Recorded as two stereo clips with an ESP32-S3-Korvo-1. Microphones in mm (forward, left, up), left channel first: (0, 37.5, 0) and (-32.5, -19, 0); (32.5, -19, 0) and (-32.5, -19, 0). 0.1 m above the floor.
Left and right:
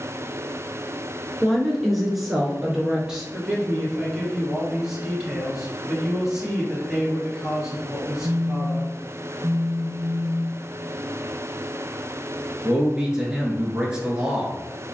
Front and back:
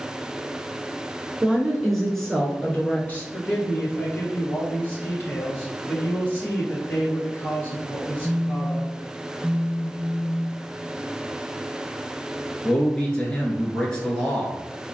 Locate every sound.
1.4 s a woman speaking: 140° left, 1.1 m; by 3.2 s 45° right, 1.4 m
3.3 s a man speaking: 45° right, 1.8 m
8.2 s a phone buzzing: 90° right, 0.8 m
12.6 s a man speaking: 60° right, 1.3 m